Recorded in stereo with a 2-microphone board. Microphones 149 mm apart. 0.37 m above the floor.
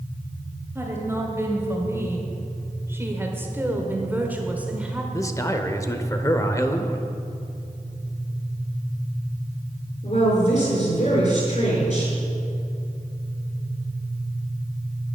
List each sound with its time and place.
0.8 s a woman speaking: 15° right (ahead or behind), 2 m; by 5.0 s 10° right (ahead or behind), 1.4 m
5.1 s a man speaking: 20° left (ahead or behind), 0.8 m
10.0 s a woman speaking: 50° left (ahead or behind), 5 m